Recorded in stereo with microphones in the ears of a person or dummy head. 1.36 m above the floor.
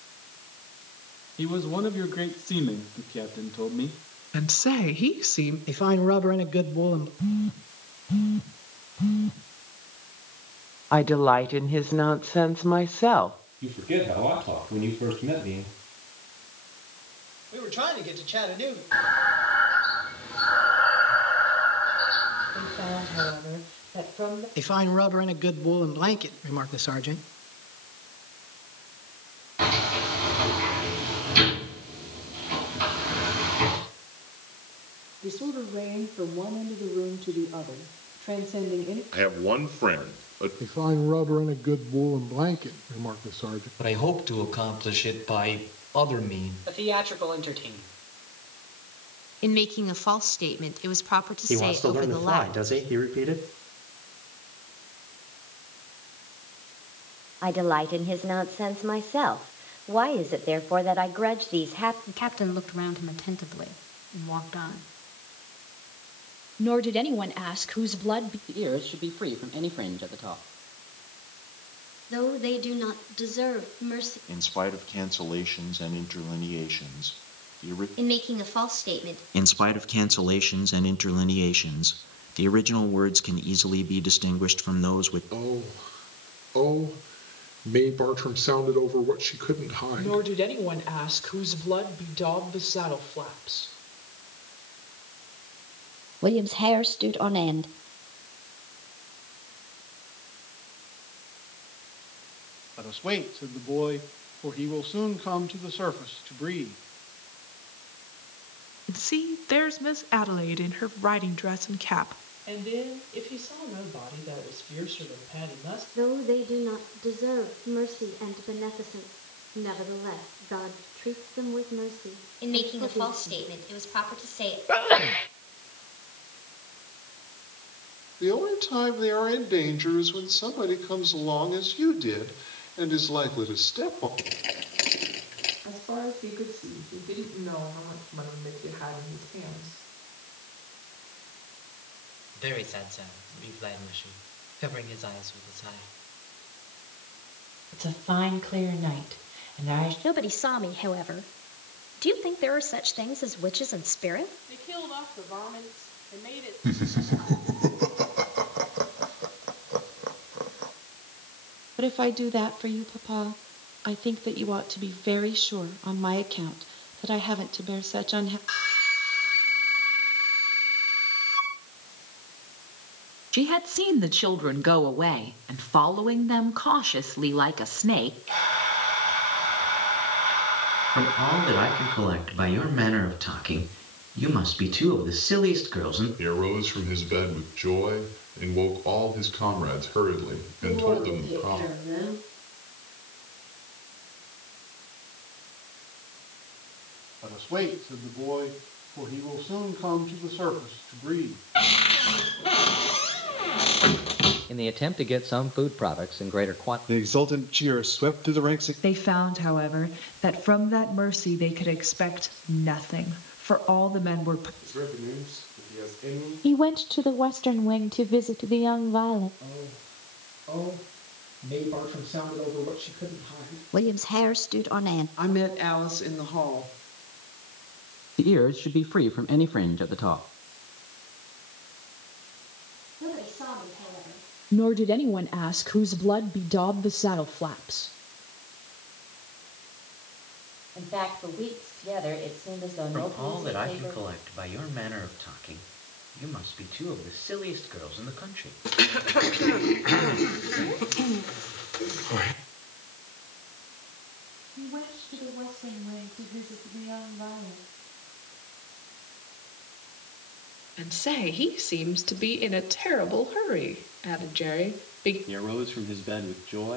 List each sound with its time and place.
1.4 s a man speaking: 15° left (ahead or behind), 1.5 m
4.3 s a woman speaking: 75° left (ahead or behind), 1.1 m
5.7 s a man speaking: 50° left (ahead or behind), 1.0 m
7.2 s a phone buzzing: 10° left (ahead or behind), 1.2 m
10.9 s a woman speaking: 5° left (ahead or behind), 0.7 m
13.6 s a man speaking: 50° right (ahead or behind), 9 m
17.5 s a man speaking: 40° right (ahead or behind), 4 m
18.9 s breathing: 10° left (ahead or behind), 3 m
22.5 s a woman speaking: 30° right (ahead or behind), 6 m
24.6 s a man speaking: 70° left (ahead or behind), 1.1 m
29.6 s a sliding door: 50° right (ahead or behind), 9.5 m
35.2 s a woman speaking: 35° right (ahead or behind), 2.5 m
39.1 s a man speaking: 50° right (ahead or behind), 1.6 m
40.6 s a man speaking: 25° right (ahead or behind), 0.9 m
43.8 s a man speaking: 40° left (ahead or behind), 3.5 m
46.7 s a man speaking: 30° right (ahead or behind), 3.5 m
49.4 s a woman speaking: 80° left, 0.8 m
51.5 s a man speaking: 60° right (ahead or behind), 1.9 m
57.4 s a woman speaking: 10° right (ahead or behind), 1.3 m
62.1 s a woman speaking: 80° left, 2 m
66.6 s a woman speaking: centre (ahead or behind), 1.7 m
68.5 s a man speaking: 30° right (ahead or behind), 1.5 m
72.1 s a woman speaking: 60° left (ahead or behind), 2.5 m
74.3 s a man speaking: 15° left (ahead or behind), 1.5 m
78.0 s a woman speaking: 65° right (ahead or behind), 2 m
79.3 s a man speaking: 80° left, 0.7 m
85.3 s a man speaking: 55° right (ahead or behind), 1.9 m
90.0 s a woman speaking: 30° left (ahead or behind), 4.5 m
96.2 s a woman speaking: 30° right (ahead or behind), 0.8 m
102.8 s a man speaking: 5° left (ahead or behind), 1.7 m
108.9 s a woman speaking: 65° left (ahead or behind), 0.9 m
112.5 s a woman speaking: 40° right (ahead or behind), 6 m
116.0 s a woman speaking: 75° right (ahead or behind), 2.5 m
122.4 s a woman speaking: 30° left (ahead or behind), 6.5 m
124.7 s a sneeze: 10° left (ahead or behind), 0.6 m
128.2 s a man speaking: 25° left (ahead or behind), 3 m
134.2 s crushing: 45° left (ahead or behind), 4.5 m
135.6 s a woman speaking: 70° right (ahead or behind), 3.5 m
142.3 s a man speaking: 50° left (ahead or behind), 5.5 m
147.7 s a woman speaking: 45° right (ahead or behind), 5.5 m
150.0 s a woman speaking: 50° left (ahead or behind), 1.5 m
154.5 s a woman speaking: 10° left (ahead or behind), 8.5 m
156.6 s laughter: 55° right (ahead or behind), 0.9 m
161.8 s a woman speaking: 30° right (ahead or behind), 1.2 m
168.5 s a flute: 80° left, 5.5 m
173.3 s a woman speaking: 70° right (ahead or behind), 1.2 m
178.3 s breathing: 45° right (ahead or behind), 6.5 m
180.9 s a man speaking: 80° right, 7.5 m
186.2 s a man speaking: 55° right (ahead or behind), 4 m
190.6 s a woman speaking: 80° right, 9 m
197.2 s a man speaking: 20° right (ahead or behind), 7.5 m
201.6 s a cupboard door: 30° left (ahead or behind), 1.1 m
204.5 s a man speaking: 5° right (ahead or behind), 0.7 m
206.9 s a man speaking: 30° right (ahead or behind), 1.0 m
208.8 s a woman speaking: 60° left (ahead or behind), 1.7 m
214.6 s a man speaking: 75° right (ahead or behind), 9 m
216.4 s a woman speaking: 25° left (ahead or behind), 0.6 m
219.4 s a man speaking: 40° right (ahead or behind), 7.5 m
223.7 s a woman speaking: 75° left (ahead or behind), 0.5 m
225.2 s a woman speaking: 65° left (ahead or behind), 1.9 m
228.2 s a man speaking: 70° left (ahead or behind), 0.6 m
233.0 s a woman speaking: 85° right, 9.5 m
234.5 s a woman speaking: 15° left (ahead or behind), 0.7 m
240.8 s a woman speaking: 5° right (ahead or behind), 4 m
242.9 s a man speaking: 10° right (ahead or behind), 4 m
248.7 s throat clearing: 50° left (ahead or behind), 1.4 m
254.6 s a woman speaking: 65° right (ahead or behind), 7 m
260.8 s a woman speaking: 45° left (ahead or behind), 3 m
265.3 s a man speaking: 30° right (ahead or behind), 1.8 m